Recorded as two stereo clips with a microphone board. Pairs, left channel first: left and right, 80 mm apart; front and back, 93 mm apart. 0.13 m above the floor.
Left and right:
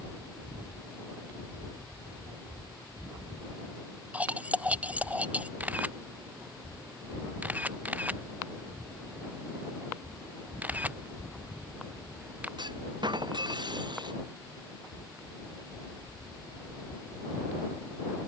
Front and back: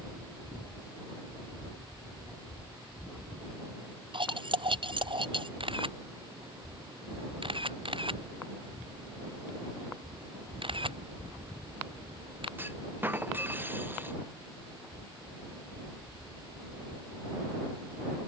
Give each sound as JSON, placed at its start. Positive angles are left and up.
{"t": 4.1, "sound": "cutlery clinking", "azimuth_deg": -160}
{"t": 5.6, "sound": "a camera shutter", "azimuth_deg": -160}
{"t": 12.6, "sound": "a clunk", "azimuth_deg": -110}